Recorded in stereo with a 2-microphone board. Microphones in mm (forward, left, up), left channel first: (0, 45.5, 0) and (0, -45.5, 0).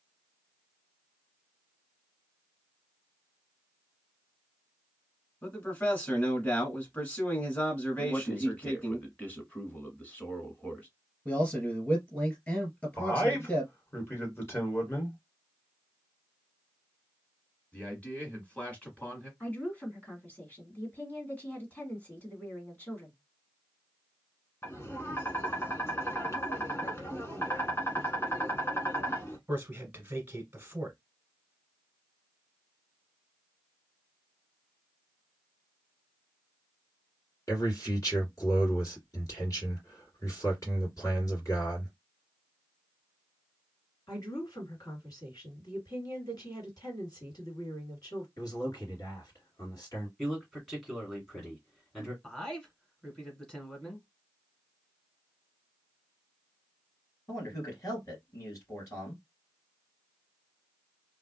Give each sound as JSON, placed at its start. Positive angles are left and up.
{"t": 5.4, "sound": "a man speaking", "side_deg": 20, "distance_m": 1.3}
{"t": 8.0, "sound": "a man speaking", "side_deg": 20, "distance_m": 1.4}
{"t": 11.2, "sound": "a man speaking", "side_deg": 15, "distance_m": 1.7}
{"t": 13.0, "sound": "a man speaking", "side_deg": 30, "distance_m": 1.7}
{"t": 17.7, "sound": "a man speaking", "side_deg": 15, "distance_m": 1.6}
{"t": 19.4, "sound": "a woman speaking", "side_deg": 20, "distance_m": 1.5}
{"t": 24.6, "sound": "tapping", "side_deg": 30, "distance_m": 1.1}
{"t": 29.5, "sound": "a man speaking", "side_deg": -25, "distance_m": 1.2}
{"t": 37.5, "sound": "a man speaking", "side_deg": 40, "distance_m": 2.0}
{"t": 44.1, "sound": "a woman speaking", "side_deg": 50, "distance_m": 2.5}
{"t": 48.4, "sound": "a man speaking", "side_deg": 50, "distance_m": 2.0}
{"t": 50.2, "sound": "a man speaking", "side_deg": 0, "distance_m": 1.8}
{"t": 52.2, "sound": "a man speaking", "side_deg": 10, "distance_m": 1.4}
{"t": 57.3, "sound": "a man speaking", "side_deg": 40, "distance_m": 2.0}